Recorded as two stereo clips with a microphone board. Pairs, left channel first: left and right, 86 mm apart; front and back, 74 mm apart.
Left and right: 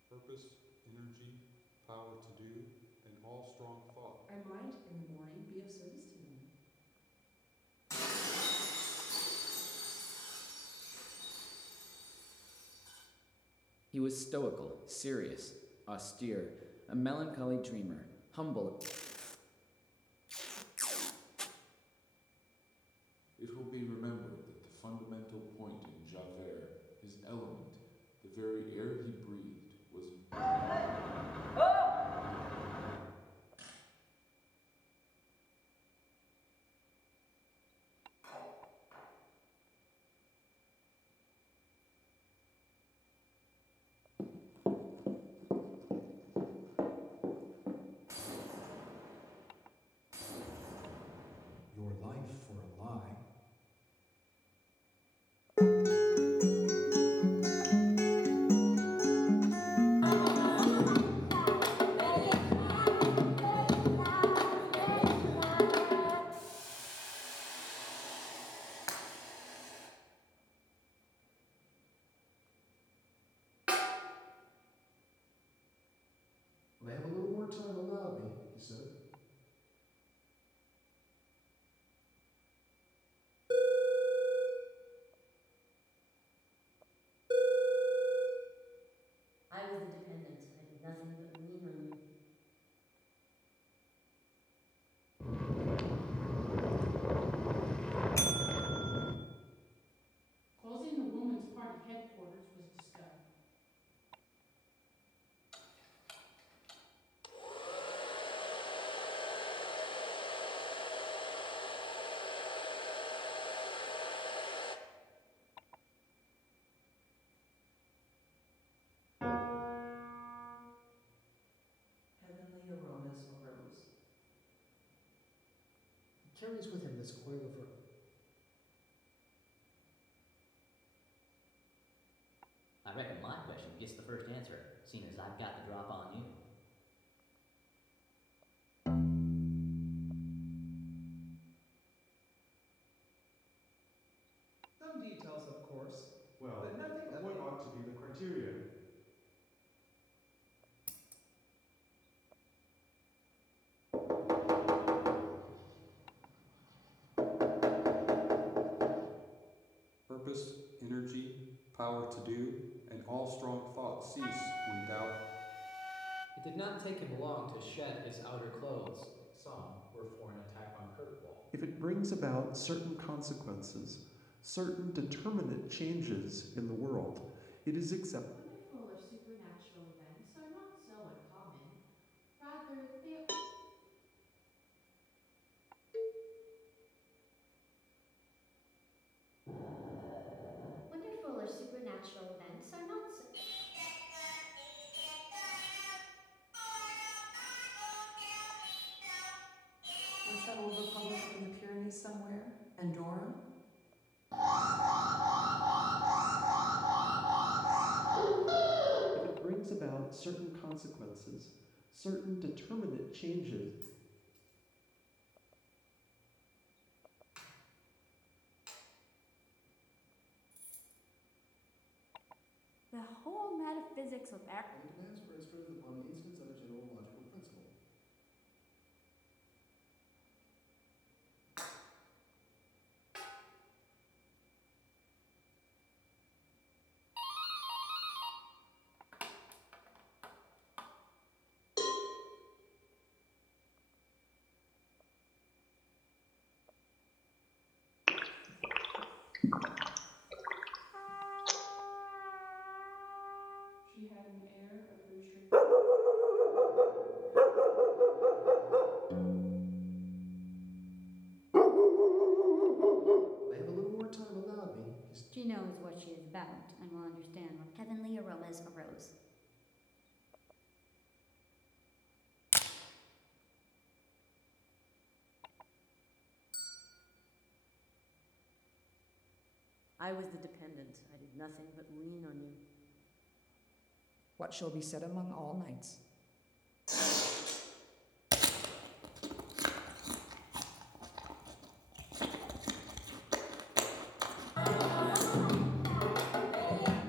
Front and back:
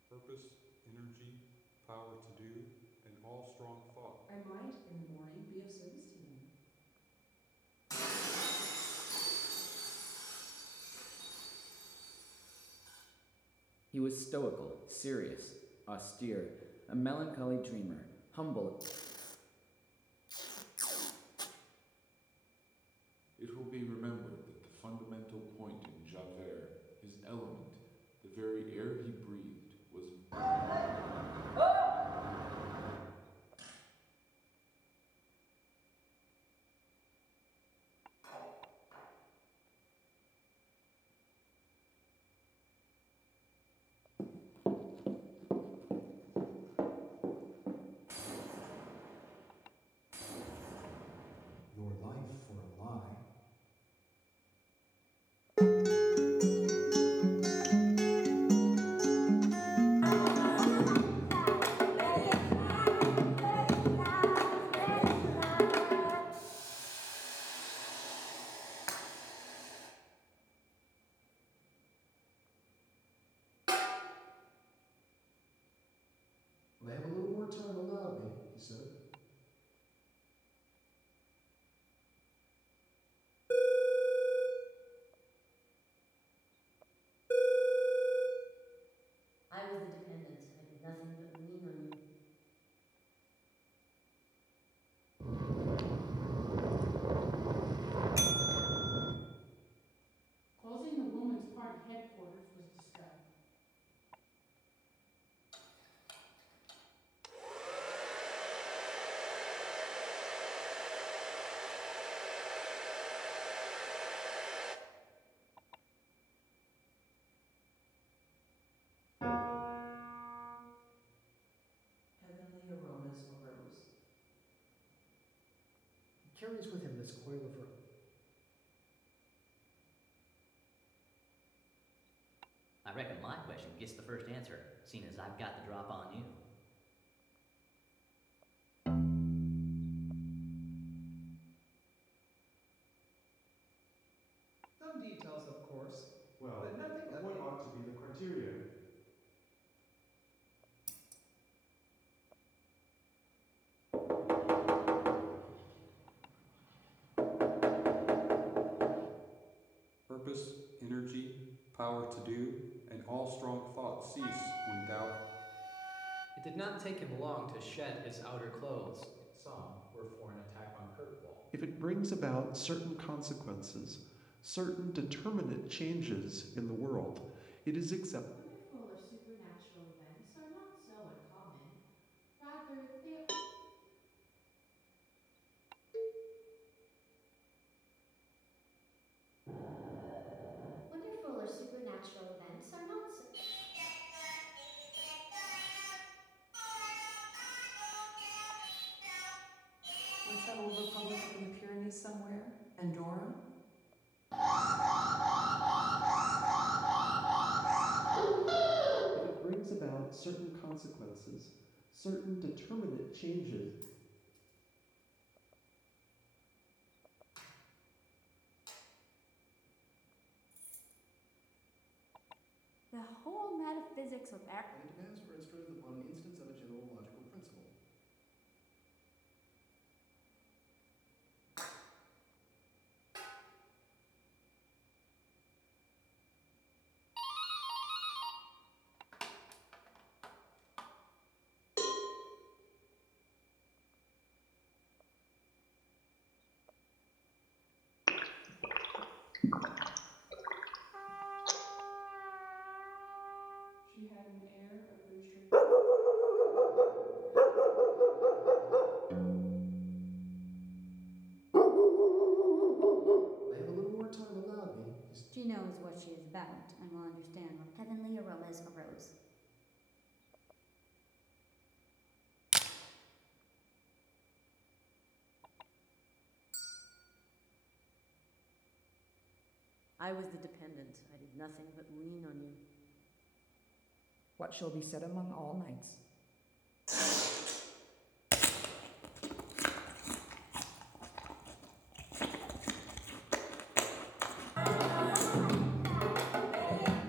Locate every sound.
0.1 s a man speaking: 125° right, 1.7 m
4.3 s a woman speaking: straight ahead, 3.5 m
7.9 s dishes clattering: 35° left, 3.5 m
13.9 s a man speaking: straight ahead, 0.6 m
18.8 s tape being pulled: 5° left, 0.5 m
23.4 s a man speaking: 115° left, 1.7 m
30.3 s a shout: 170° left, 2.5 m
33.6 s a camera shutter: 155° right, 4 m
38.2 s cutlery clinking: 25° left, 4.5 m
44.2 s running footsteps: 25° right, 0.9 m; by 47.8 s 150° right, 2.0 m
48.1 s an explosion: 135° right, 1.6 m
51.7 s a man speaking: 5° right, 2 m
55.6 s a guitar: 80° left, 0.9 m
60.0 s singing: 55° left, 0.7 m
66.3 s a hiss: 5° left, 4.5 m
68.9 s breaking glass: 40° left, 1.4 m
73.7 s a snare drum: 165° right, 3 m
76.8 s a man speaking: 20° left, 5 m
83.5 s a phone ringing: 60° right, 1.4 m
89.5 s a woman speaking: 35° right, 4 m
95.2 s snoring: 170° left, 0.7 m
98.2 s a bell: 140° left, 1.0 m
100.6 s a woman speaking: 5° left, 3.5 m
105.5 s ticking: 5° left, 1.8 m
107.2 s a hair dryer: 100° left, 0.7 m
119.2 s a piano: 10° right, 4 m
122.2 s a woman speaking: 25° left, 4 m
126.2 s a man speaking: 115° left, 1.9 m
132.8 s a man speaking: 95° left, 1.6 m
138.9 s a piano: 60° left, 0.5 m
144.8 s a woman speaking: 140° right, 2.5 m
146.4 s a man speaking: 5° right, 2.5 m
150.9 s scissors: 165° right, 1.0 m
153.9 s knocking: 125° right, 0.8 m
160.1 s a man speaking: 135° right, 1.5 m
164.2 s a flute: 175° left, 0.8 m
166.4 s a man speaking: 90° left, 1.9 m
169.3 s a man speaking: 135° left, 3.5 m
171.5 s a man speaking: 105° right, 1.0 m
178.3 s a woman speaking: 30° right, 5 m
183.3 s a cowbell: 50° left, 0.5 m
185.9 s a cowbell: 15° left, 1.1 m
189.5 s an explosion: 120° left, 1.8 m
190.9 s a woman speaking: 170° right, 3.5 m
193.3 s singing: 150° right, 4 m
200.2 s a woman speaking: 40° left, 2.5 m
204.3 s an alarm: 85° right, 1.7 m
209.2 s a man speaking: 5° left, 0.9 m
213.8 s a dropped coin: 10° right, 2 m
220.5 s keys jangling: 55° right, 1.5 m
222.9 s a woman speaking: 35° left, 1.1 m
224.7 s a man speaking: 100° left, 2.5 m
231.6 s breaking glass: 10° right, 4 m
233.2 s a snare drum: 170° right, 3.5 m
237.2 s a doorbell: 60° right, 0.9 m
241.8 s a cowbell: 50° left, 2 m
248.1 s a gasp: 5° left, 0.7 m
250.9 s a trumpet: 125° left, 0.7 m
253.8 s a woman speaking: 30° left, 5.5 m
255.5 s a dog barking: 35° right, 0.7 m
259.1 s a piano: 110° left, 1.1 m
261.5 s a dog barking: 5° left, 0.6 m
263.4 s a man speaking: 175° right, 1.7 m
265.3 s a woman speaking: 155° right, 1.1 m
267.8 s a woman speaking: straight behind, 1.1 m
272.5 s a camera shutter: 110° left, 0.5 m
276.5 s a bell: 120° left, 1.5 m
280.0 s a woman speaking: 140° right, 0.7 m
284.4 s a woman speaking: 5° left, 0.6 m
286.9 s tearing paper: 130° left, 3.5 m
288.3 s chewing: 55° right, 0.8 m
294.6 s singing: 125° left, 1.2 m